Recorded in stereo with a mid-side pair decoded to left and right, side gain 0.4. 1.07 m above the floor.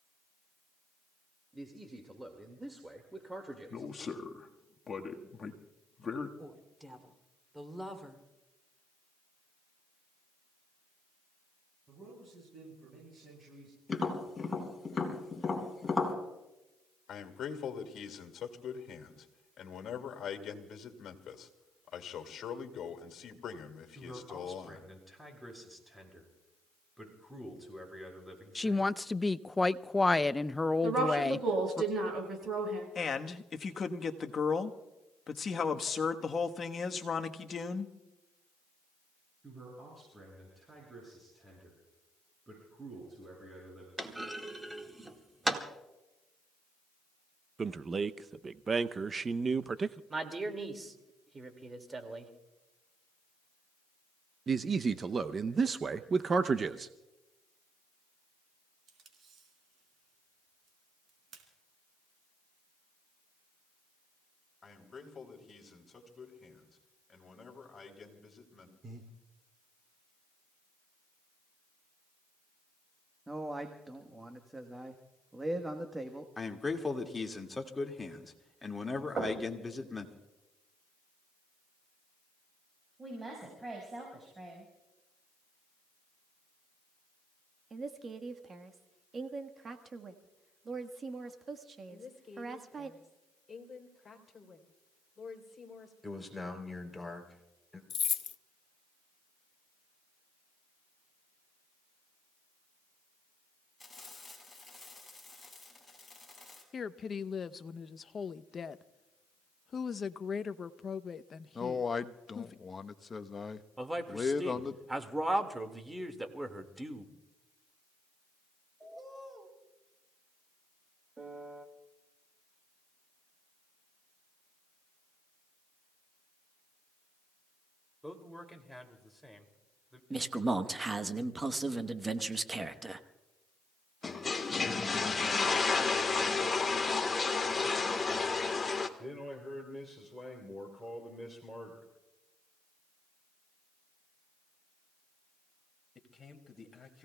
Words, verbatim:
It is easy to load in this way with cartridges. No, sir, but it might very... Poor devil. The lover. The rose has been for many centuries... I am grateful that he is in such good hands, and whenever I again visit Memphis, I shall surely go and see Brigham if he Your is still alive. And Tigris is tender, but cruel to every other living. She wants to be quite quiet in her old the way. The rush of the bulls did not overthrow him. And if you couldn't get the girl, but see how absurd the whole thing is, Ronicky-Doon? To her offspring, and Tigris is tender, but cruel to every other living. Gunter Lake, the big banker, she knew particularly. My dear niece, he repeated steadily. It is easy to load in this way with cartridges. I am grateful that he is in such good hands, and whenever I again visit Memphis. Mm. No, I don't want it, says I. Lay it on the table. I am grateful that he is in such good hands, and whenever I again visit Memphis. We mustn't pray selfish prayer. In this gaiety of Paris, England cracked her whip. Lord Seymour's postchaise, harassed by... England cracked her whip. Lord Seymour's... It was now near dark, and... Here pity lives when it is wholly dead. Who is a greater reprobate than he? No, I don't want it, says I. A viper's sting on the... has robbed her of the years that were her due. Though the work in hand was the same... The... Miss Grammont has an impulsive and adventurous character. Then I heard Missus Langmore call to Miss Margaret. It came to the accurate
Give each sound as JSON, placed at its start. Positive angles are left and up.
{"t": 1.5, "sound": "a man speaking", "azimuth_deg": -25, "distance_m": 1.9}
{"t": 3.7, "sound": "a man speaking", "azimuth_deg": 40, "distance_m": 1.6}
{"t": 6.4, "sound": "a woman speaking", "azimuth_deg": -15, "distance_m": 3.0}
{"t": 11.9, "sound": "a man speaking", "azimuth_deg": -40, "distance_m": 9.5}
{"t": 13.9, "sound": "tapping", "azimuth_deg": 25, "distance_m": 4.5}
{"t": 17.1, "sound": "a man speaking", "azimuth_deg": 65, "distance_m": 2.5}
{"t": 23.9, "sound": "a man speaking", "azimuth_deg": -15, "distance_m": 6.5}
{"t": 28.6, "sound": "a woman speaking", "azimuth_deg": 15, "distance_m": 0.6}
{"t": 30.8, "sound": "a woman speaking", "azimuth_deg": -50, "distance_m": 9.5}
{"t": 33.0, "sound": "a man speaking", "azimuth_deg": 45, "distance_m": 1.3}
{"t": 39.4, "sound": "a man speaking", "azimuth_deg": -30, "distance_m": 7.0}
{"t": 44.0, "sound": "a clunk", "azimuth_deg": -20, "distance_m": 1.9}
{"t": 47.6, "sound": "a man speaking", "azimuth_deg": -40, "distance_m": 0.6}
{"t": 50.1, "sound": "a man speaking", "azimuth_deg": -35, "distance_m": 2.0}
{"t": 54.5, "sound": "a man speaking", "azimuth_deg": -45, "distance_m": 0.6}
{"t": 58.9, "sound": "tape being pulled", "azimuth_deg": -65, "distance_m": 3.5}
{"t": 64.6, "sound": "a man speaking", "azimuth_deg": 35, "distance_m": 4.0}
{"t": 68.8, "sound": "breathing", "azimuth_deg": -45, "distance_m": 3.0}
{"t": 73.3, "sound": "a man speaking", "azimuth_deg": -20, "distance_m": 1.3}
{"t": 76.4, "sound": "a man speaking", "azimuth_deg": 20, "distance_m": 2.0}
{"t": 79.2, "sound": "knocking", "azimuth_deg": -55, "distance_m": 5.0}
{"t": 83.0, "sound": "a woman speaking", "azimuth_deg": -30, "distance_m": 5.5}
{"t": 87.7, "sound": "a woman speaking", "azimuth_deg": -45, "distance_m": 1.5}
{"t": 91.9, "sound": "a woman speaking", "azimuth_deg": 30, "distance_m": 3.0}
{"t": 96.0, "sound": "a man speaking", "azimuth_deg": 10, "distance_m": 3.5}
{"t": 97.9, "sound": "keys jangling", "azimuth_deg": 50, "distance_m": 0.5}
{"t": 103.8, "sound": "frying", "azimuth_deg": 15, "distance_m": 6.5}
{"t": 106.7, "sound": "a woman speaking", "azimuth_deg": 45, "distance_m": 0.7}
{"t": 111.5, "sound": "a man speaking", "azimuth_deg": 35, "distance_m": 1.0}
{"t": 113.8, "sound": "a man speaking", "azimuth_deg": -20, "distance_m": 1.9}
{"t": 118.8, "sound": "a bird", "azimuth_deg": -10, "distance_m": 3.5}
{"t": 121.2, "sound": "a piano", "azimuth_deg": -35, "distance_m": 1.9}
{"t": 128.0, "sound": "a man speaking", "azimuth_deg": -5, "distance_m": 2.5}
{"t": 130.1, "sound": "a man speaking", "azimuth_deg": -30, "distance_m": 1.1}
{"t": 134.0, "sound": "a toilet flushing", "azimuth_deg": 30, "distance_m": 1.4}
{"t": 139.0, "sound": "a man speaking", "azimuth_deg": -5, "distance_m": 3.5}
{"t": 145.9, "sound": "a man speaking", "azimuth_deg": 40, "distance_m": 2.5}